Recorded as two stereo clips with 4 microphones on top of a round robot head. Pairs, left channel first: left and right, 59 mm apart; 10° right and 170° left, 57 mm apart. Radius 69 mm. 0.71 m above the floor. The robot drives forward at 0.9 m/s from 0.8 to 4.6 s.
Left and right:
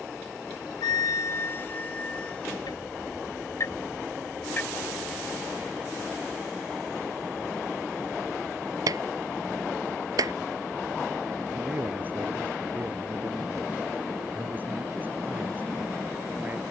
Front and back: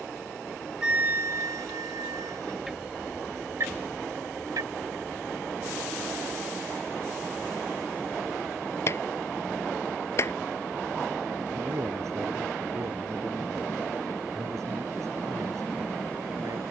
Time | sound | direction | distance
0.8 | a flute | 95° left | ?
2.7 | ticking | 85° left | ?
8.9 | a clap | 60° right | ?
11.5 | a man speaking | 150° right | ?